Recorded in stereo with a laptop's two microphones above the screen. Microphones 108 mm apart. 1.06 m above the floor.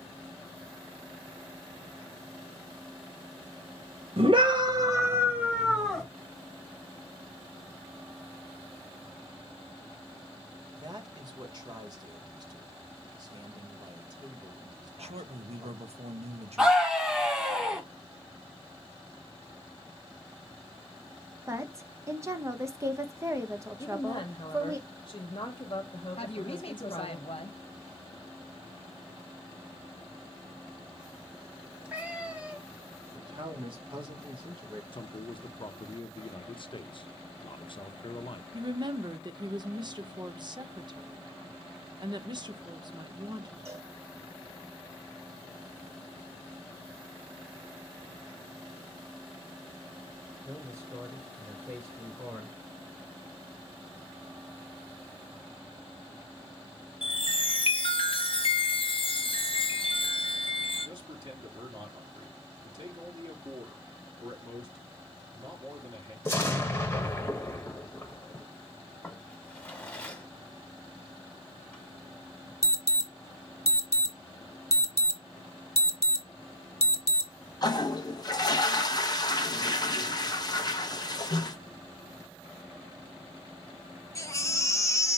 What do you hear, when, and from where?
4.2 s a scream: 55° right (ahead or behind), 1.1 m; by 6.0 s centre (ahead or behind), 1.6 m
10.8 s a man speaking: 40° right (ahead or behind), 1.4 m
15.0 s a man speaking: 75° right (ahead or behind), 0.7 m
16.6 s a scream: 5° right (ahead or behind), 1.3 m
21.5 s a woman speaking: 25° right (ahead or behind), 0.8 m
23.8 s a woman speaking: 50° left (ahead or behind), 1.0 m
26.2 s a woman speaking: 65° left (ahead or behind), 1.0 m
31.6 s a cat meowing: 10° right (ahead or behind), 1.1 m
33.1 s a man speaking: 45° right (ahead or behind), 1.5 m
34.9 s a man speaking: 50° left (ahead or behind), 0.7 m
38.5 s a woman speaking: 45° right (ahead or behind), 0.8 m
43.6 s a cowbell: 25° right (ahead or behind), 3 m
50.5 s a man speaking: 25° right (ahead or behind), 2.5 m
57.0 s a chime: 55° left (ahead or behind), 0.7 m
60.8 s a man speaking: 45° right (ahead or behind), 2.5 m
66.2 s an explosion: 20° left (ahead or behind), 1.1 m
69.0 s a drawer: 10° left (ahead or behind), 1.4 m
72.6 s an alarm: 70° left (ahead or behind), 1.4 m
77.6 s a toilet flushing: 35° left (ahead or behind), 0.5 m
84.2 s a baby crying: 30° left (ahead or behind), 0.6 m